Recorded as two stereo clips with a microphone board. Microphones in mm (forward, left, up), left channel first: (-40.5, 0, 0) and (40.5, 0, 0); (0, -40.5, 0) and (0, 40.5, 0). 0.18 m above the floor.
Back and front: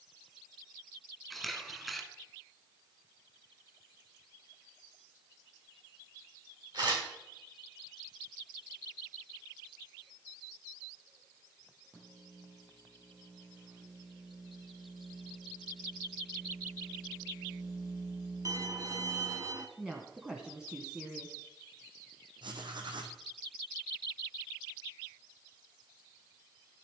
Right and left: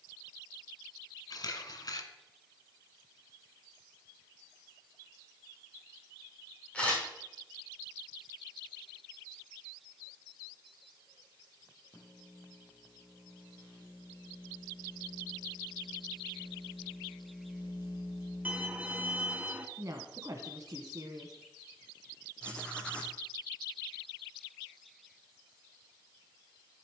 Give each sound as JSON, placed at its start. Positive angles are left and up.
{"t": 1.3, "sound": "a camera shutter", "azimuth_deg": -90, "distance_m": 1.2}
{"t": 6.7, "sound": "a camera shutter", "azimuth_deg": -20, "distance_m": 7.5}
{"t": 11.9, "sound": "a microwave", "azimuth_deg": -70, "distance_m": 4.5}
{"t": 18.4, "sound": "a violin", "azimuth_deg": 20, "distance_m": 0.9}
{"t": 19.8, "sound": "a woman speaking", "azimuth_deg": 75, "distance_m": 1.3}
{"t": 22.4, "sound": "writing", "azimuth_deg": -15, "distance_m": 1.8}